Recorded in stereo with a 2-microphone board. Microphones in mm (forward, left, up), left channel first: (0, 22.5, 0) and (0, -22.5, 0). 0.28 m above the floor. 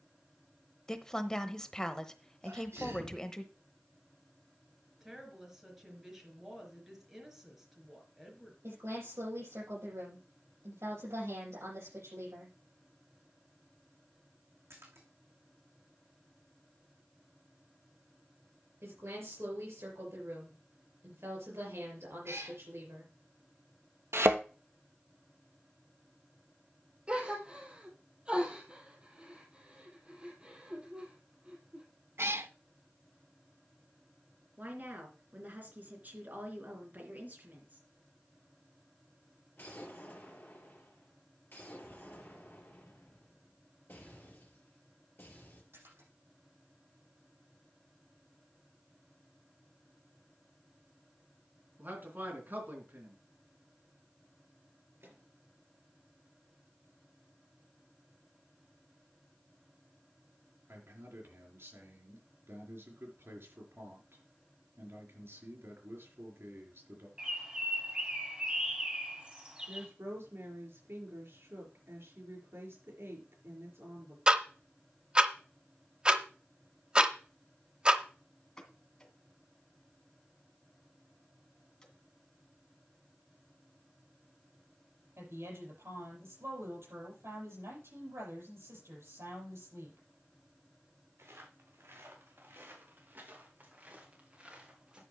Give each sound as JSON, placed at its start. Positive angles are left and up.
{"t": 0.9, "sound": "a woman speaking", "side_deg": 15, "distance_m": 0.9}
{"t": 2.4, "sound": "a sneeze", "side_deg": -75, "distance_m": 5.0}
{"t": 5.0, "sound": "a woman speaking", "side_deg": -5, "distance_m": 4.0}
{"t": 8.6, "sound": "a woman speaking", "side_deg": -75, "distance_m": 7.0}
{"t": 14.7, "sound": "a splash", "side_deg": -70, "distance_m": 3.0}
{"t": 18.8, "sound": "a woman speaking", "side_deg": -70, "distance_m": 5.5}
{"t": 22.2, "sound": "a cat meowing", "side_deg": -75, "distance_m": 3.0}
{"t": 24.1, "sound": "a thud", "side_deg": -70, "distance_m": 1.2}
{"t": 27.1, "sound": "a gasp", "side_deg": -20, "distance_m": 2.5}
{"t": 32.2, "sound": "a cat meowing", "side_deg": -70, "distance_m": 0.6}
{"t": 34.6, "sound": "a woman speaking", "side_deg": -40, "distance_m": 4.0}
{"t": 39.6, "sound": "an explosion", "side_deg": 50, "distance_m": 3.0}
{"t": 45.7, "sound": "a splash", "side_deg": -65, "distance_m": 6.0}
{"t": 51.8, "sound": "a man speaking", "side_deg": -45, "distance_m": 4.0}
{"t": 55.0, "sound": "a microwave", "side_deg": -60, "distance_m": 4.5}
{"t": 60.7, "sound": "a man speaking", "side_deg": -60, "distance_m": 4.5}
{"t": 67.2, "sound": "a bird", "side_deg": -20, "distance_m": 2.0}
{"t": 69.7, "sound": "a woman speaking", "side_deg": -60, "distance_m": 5.5}
{"t": 74.3, "sound": "ticking", "side_deg": -20, "distance_m": 0.9}
{"t": 78.6, "sound": "a pop", "side_deg": 20, "distance_m": 2.5}
{"t": 85.2, "sound": "a woman speaking", "side_deg": -70, "distance_m": 7.5}
{"t": 91.2, "sound": "footsteps", "side_deg": -75, "distance_m": 4.5}